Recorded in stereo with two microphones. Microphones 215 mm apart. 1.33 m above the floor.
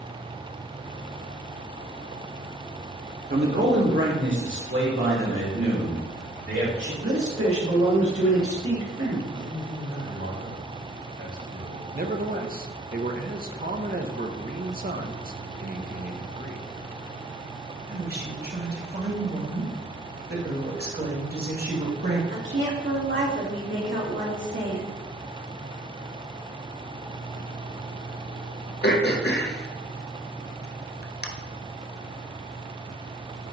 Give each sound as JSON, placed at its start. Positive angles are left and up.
{"t": 3.3, "sound": "a man speaking", "side_deg": -45, "distance_m": 1.6}
{"t": 7.0, "sound": "a man speaking", "side_deg": -85, "distance_m": 2.0}
{"t": 9.3, "sound": "a man speaking", "side_deg": -70, "distance_m": 2.5}
{"t": 11.9, "sound": "a man speaking", "side_deg": -45, "distance_m": 0.7}
{"t": 17.9, "sound": "a woman speaking", "side_deg": -45, "distance_m": 1.6}
{"t": 22.3, "sound": "a woman speaking", "side_deg": -60, "distance_m": 1.9}
{"t": 28.8, "sound": "throat clearing", "side_deg": 50, "distance_m": 0.8}